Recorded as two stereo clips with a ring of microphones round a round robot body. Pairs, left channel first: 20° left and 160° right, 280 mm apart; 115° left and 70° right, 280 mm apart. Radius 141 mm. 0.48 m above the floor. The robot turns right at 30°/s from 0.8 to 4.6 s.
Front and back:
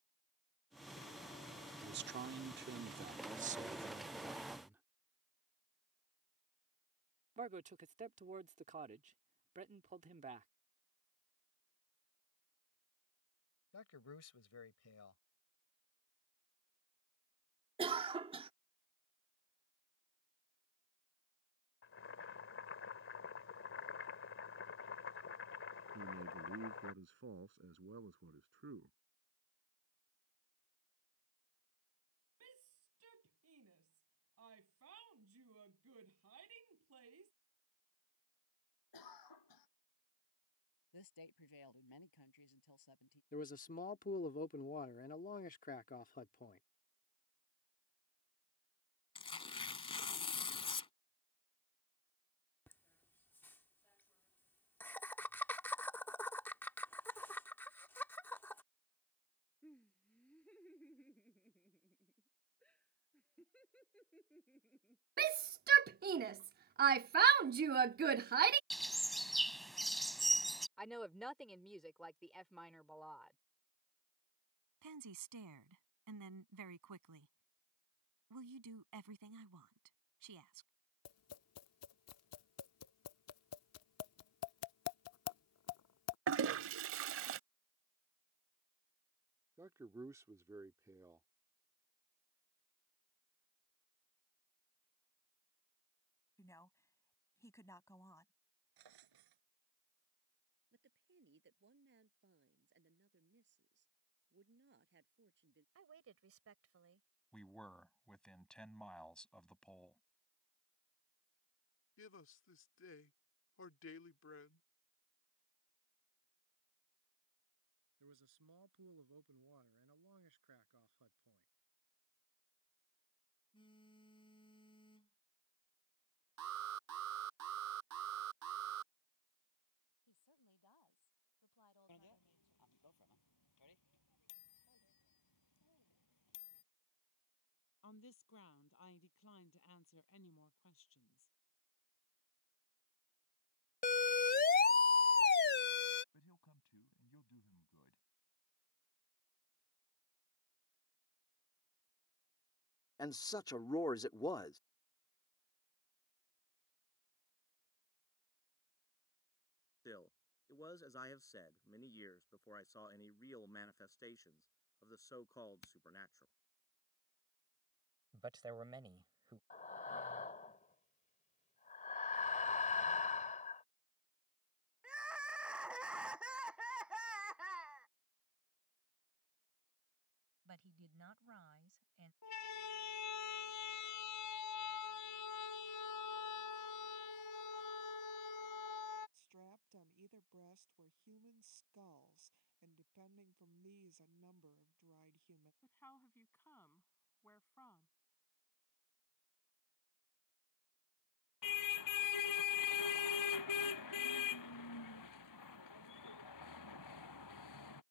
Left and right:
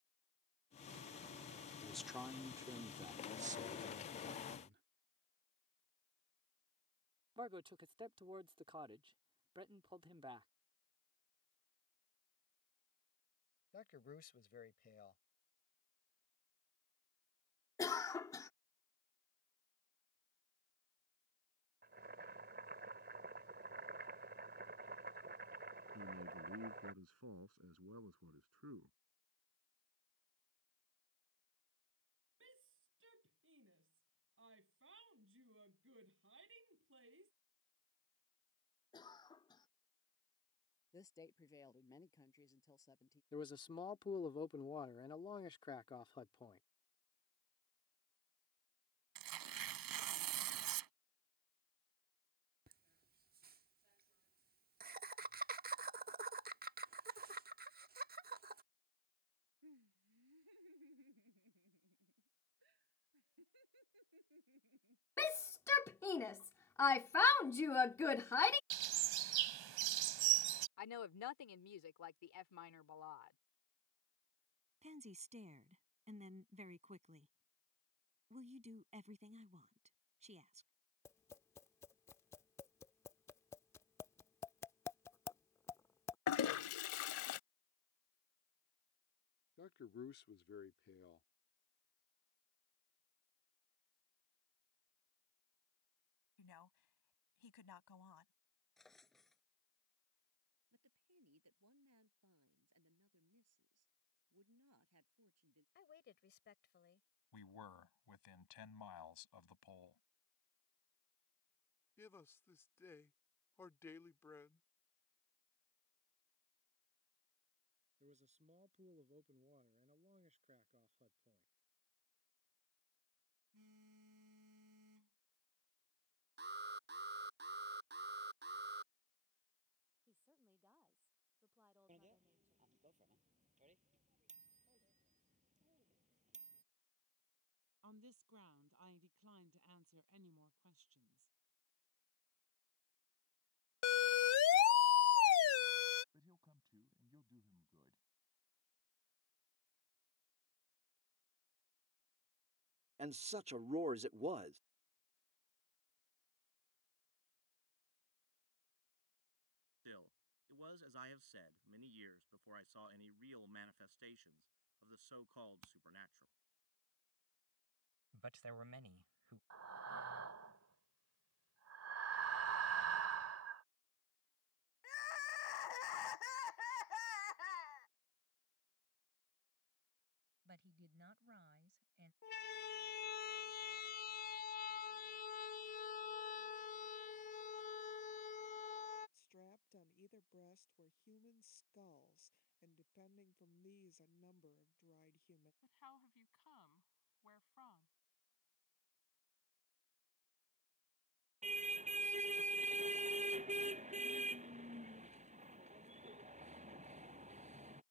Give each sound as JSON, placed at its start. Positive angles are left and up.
{"t": 1.8, "sound": "a man speaking", "azimuth_deg": -165}
{"t": 7.4, "sound": "a man speaking", "azimuth_deg": -125}
{"t": 13.7, "sound": "a man speaking", "azimuth_deg": 55}
{"t": 17.8, "sound": "a cough", "azimuth_deg": 175}
{"t": 21.8, "sound": "boiling", "azimuth_deg": -15}
{"t": 25.9, "sound": "a man speaking", "azimuth_deg": -110}
{"t": 32.4, "sound": "a shout", "azimuth_deg": -115}
{"t": 38.9, "sound": "a cough", "azimuth_deg": 35}
{"t": 40.9, "sound": "a woman speaking", "azimuth_deg": 35}
{"t": 43.3, "sound": "a man speaking", "azimuth_deg": 50}
{"t": 49.1, "sound": "tearing paper", "azimuth_deg": -50}
{"t": 52.7, "sound": "laughter", "azimuth_deg": -55}
{"t": 59.6, "sound": "laughter", "azimuth_deg": -65}
{"t": 65.2, "sound": "a shout", "azimuth_deg": -175}
{"t": 68.7, "sound": "a bird", "azimuth_deg": -65}
{"t": 70.8, "sound": "a woman speaking", "azimuth_deg": 110}
{"t": 74.8, "sound": "a woman speaking", "azimuth_deg": -135}
{"t": 81.0, "sound": "tapping", "azimuth_deg": 35}
{"t": 86.3, "sound": "a toilet flushing", "azimuth_deg": 155}
{"t": 89.6, "sound": "a man speaking", "azimuth_deg": 130}
{"t": 96.4, "sound": "a woman speaking", "azimuth_deg": 105}
{"t": 98.8, "sound": "a drawer", "azimuth_deg": -160}
{"t": 100.7, "sound": "a woman speaking", "azimuth_deg": -105}
{"t": 105.8, "sound": "a woman speaking", "azimuth_deg": 165}
{"t": 107.3, "sound": "a man speaking", "azimuth_deg": 110}
{"t": 112.0, "sound": "a man speaking", "azimuth_deg": 35}
{"t": 118.0, "sound": "a man speaking", "azimuth_deg": -135}
{"t": 123.5, "sound": "a phone buzzing", "azimuth_deg": -50}
{"t": 126.4, "sound": "an alarm", "azimuth_deg": -125}
{"t": 130.1, "sound": "a woman speaking", "azimuth_deg": 15}
{"t": 131.9, "sound": "a bicycle bell", "azimuth_deg": 0}
{"t": 137.8, "sound": "a woman speaking", "azimuth_deg": -25}
{"t": 143.8, "sound": "a siren", "azimuth_deg": 85}
{"t": 146.1, "sound": "a man speaking", "azimuth_deg": 10}
{"t": 153.0, "sound": "a man speaking", "azimuth_deg": -40}
{"t": 159.8, "sound": "a man speaking", "azimuth_deg": -55}
{"t": 165.6, "sound": "hammering", "azimuth_deg": -35}
{"t": 168.1, "sound": "a man speaking", "azimuth_deg": -85}
{"t": 169.5, "sound": "breathing", "azimuth_deg": -40}
{"t": 174.8, "sound": "crying", "azimuth_deg": 115}
{"t": 180.4, "sound": "a woman speaking", "azimuth_deg": -120}
{"t": 182.2, "sound": "a siren", "azimuth_deg": 55}
{"t": 189.1, "sound": "a woman speaking", "azimuth_deg": 170}
{"t": 195.6, "sound": "a woman speaking", "azimuth_deg": 105}
{"t": 201.4, "sound": "a car horn", "azimuth_deg": 0}